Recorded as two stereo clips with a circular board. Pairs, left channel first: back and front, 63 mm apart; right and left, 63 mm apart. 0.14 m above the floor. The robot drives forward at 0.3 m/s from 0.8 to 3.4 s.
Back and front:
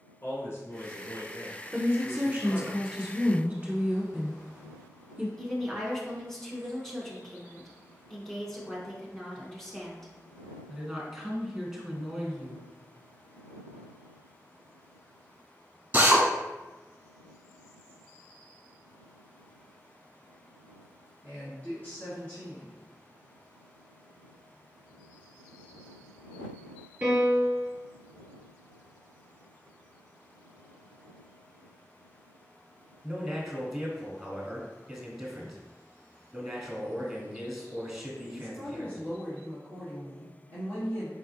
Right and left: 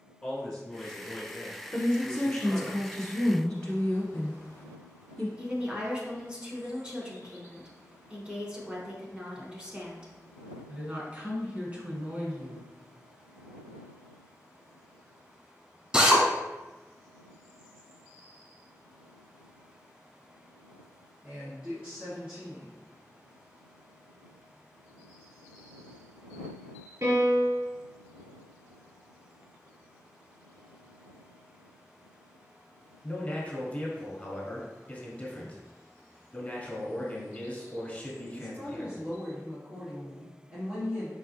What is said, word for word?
All this noise avoid there. But his exertions caused his wound to reopen. You... Even the Irish woman's two little children came in, and gazed at what they could not understand. I did not come here to annoy you. And Dick seventeen. No natural vehicle, however, is indifferent. No natural organ is or should be transparent. His brothers lowered him accordingly, and when he had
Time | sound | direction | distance
0.2 | a man speaking | 175° right | 2.0 m
1.7 | a woman speaking | 20° right | 1.5 m
5.4 | a woman speaking | 105° left | 1.0 m
10.7 | a woman speaking | 75° left | 1.1 m
15.9 | a drill | 25° left | 0.8 m
21.2 | a man speaking | 145° left | 1.6 m
27.0 | a piano | 70° left | 1.3 m
33.0 | a man speaking | 80° right | 1.1 m
38.3 | a woman speaking | 145° left | 1.8 m